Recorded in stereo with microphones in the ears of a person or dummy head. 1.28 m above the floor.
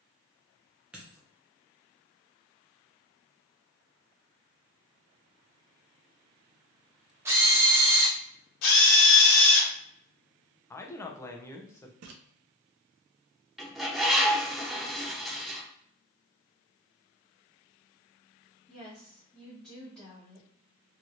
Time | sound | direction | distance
0.9 | a dropped coin | 5° right (ahead or behind) | 0.7 m
7.2 | a drill | 25° right (ahead or behind) | 0.7 m
8.6 | a drill | 70° left (ahead or behind) | 1.0 m
10.7 | a man speaking | 10° left (ahead or behind) | 0.5 m
12.0 | a splash | 85° right | 0.5 m
13.6 | a bird | 5° right (ahead or behind) | 0.7 m
18.7 | a woman speaking | centre (ahead or behind) | 1.3 m